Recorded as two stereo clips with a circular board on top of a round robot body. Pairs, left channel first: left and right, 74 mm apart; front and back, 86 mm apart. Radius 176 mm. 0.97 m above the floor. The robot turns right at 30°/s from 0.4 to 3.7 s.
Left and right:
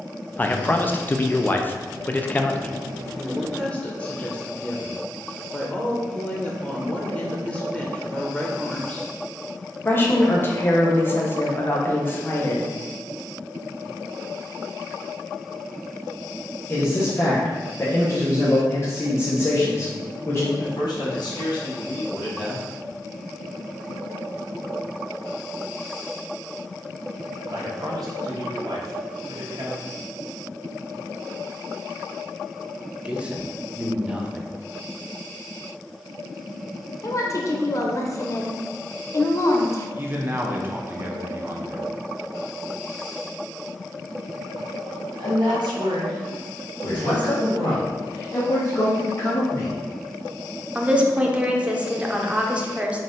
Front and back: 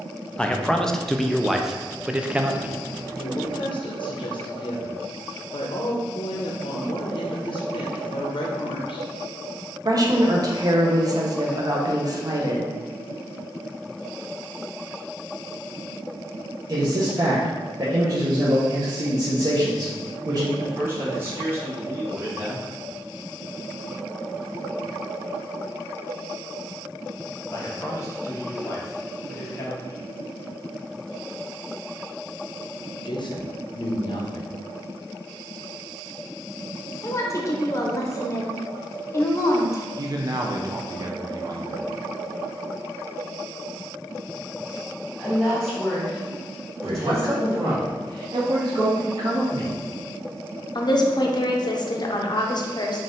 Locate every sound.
0.4 s a man speaking: 60° left, 0.6 m; by 2.8 s 135° left, 0.6 m
3.2 s a woman speaking: 5° right, 0.7 m; by 9.1 s 15° left, 0.7 m
9.8 s a woman speaking: 145° left, 0.9 m
16.7 s a man speaking: 140° left, 1.0 m
20.6 s a man speaking: 120° left, 1.7 m
27.5 s a man speaking: 55° right, 1.1 m
33.0 s a man speaking: 15° right, 0.8 m
37.0 s a woman speaking: 50° left, 0.8 m
40.0 s a man speaking: 145° right, 0.6 m
45.2 s a woman speaking: 90° right, 1.8 m
46.8 s a man speaking: 140° left, 1.5 m
50.8 s a woman speaking: 15° right, 0.8 m